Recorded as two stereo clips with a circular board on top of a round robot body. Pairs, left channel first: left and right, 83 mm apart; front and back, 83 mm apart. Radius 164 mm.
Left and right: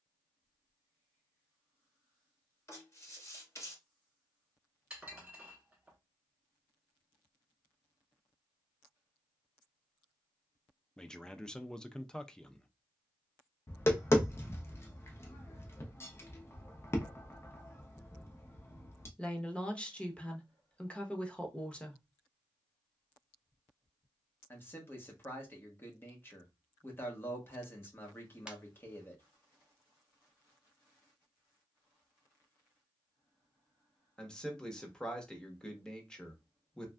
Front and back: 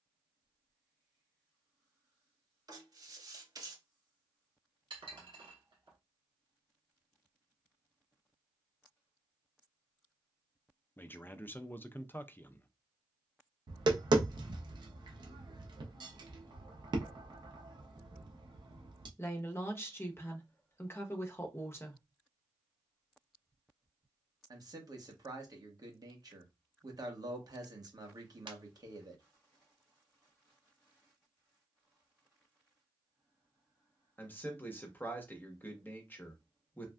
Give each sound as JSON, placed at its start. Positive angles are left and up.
{"t": 2.7, "sound": "writing", "azimuth_deg": 145, "distance_m": 2.5}
{"t": 4.9, "sound": "dishes clattering", "azimuth_deg": -165, "distance_m": 1.8}
{"t": 11.0, "sound": "a man speaking", "azimuth_deg": 20, "distance_m": 0.6}
{"t": 13.7, "sound": "tapping", "azimuth_deg": 150, "distance_m": 0.7}
{"t": 19.2, "sound": "a woman speaking", "azimuth_deg": 25, "distance_m": 1.0}
{"t": 24.5, "sound": "a man speaking", "azimuth_deg": 150, "distance_m": 1.2}
{"t": 28.5, "sound": "a ringtone", "azimuth_deg": -170, "distance_m": 0.7}
{"t": 34.2, "sound": "a man speaking", "azimuth_deg": 25, "distance_m": 1.1}